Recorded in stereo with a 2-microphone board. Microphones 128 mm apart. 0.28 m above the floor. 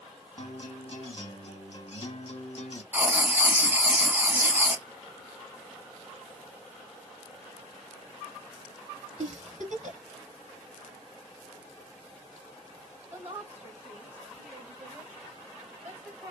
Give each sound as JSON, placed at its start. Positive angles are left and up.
{"t": 0.4, "sound": "a guitar", "side_deg": 50, "distance_m": 1.0}
{"t": 2.9, "sound": "writing", "side_deg": -15, "distance_m": 0.9}
{"t": 9.2, "sound": "a giggle", "side_deg": -65, "distance_m": 0.9}
{"t": 13.1, "sound": "a woman speaking", "side_deg": -15, "distance_m": 1.7}